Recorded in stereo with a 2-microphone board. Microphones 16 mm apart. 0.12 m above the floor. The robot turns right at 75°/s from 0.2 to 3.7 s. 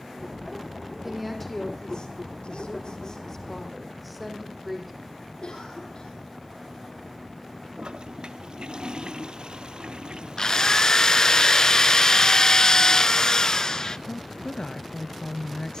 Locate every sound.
1.0 s a woman speaking: 20° right, 5.5 m; by 5.1 s straight behind, 5.5 m
5.4 s a cough: 70° left (ahead or behind), 4.5 m
7.8 s a toilet flushing: 70° right (ahead or behind), 0.8 m
10.4 s a drill: 40° left (ahead or behind), 0.9 m
14.1 s a woman speaking: 45° left (ahead or behind), 1.9 m